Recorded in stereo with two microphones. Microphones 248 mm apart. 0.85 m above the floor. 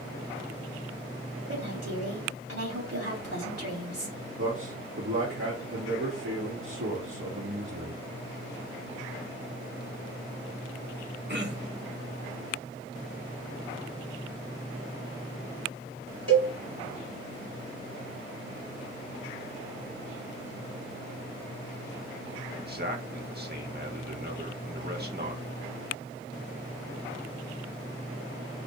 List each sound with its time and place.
1.5 s a woman speaking: 75° right (ahead or behind), 3 m
4.4 s a man speaking: 60° right (ahead or behind), 1.9 m
11.3 s throat clearing: 45° right (ahead or behind), 0.9 m
16.3 s a cowbell: 70° right (ahead or behind), 1.9 m
22.5 s a man speaking: 40° right (ahead or behind), 1.1 m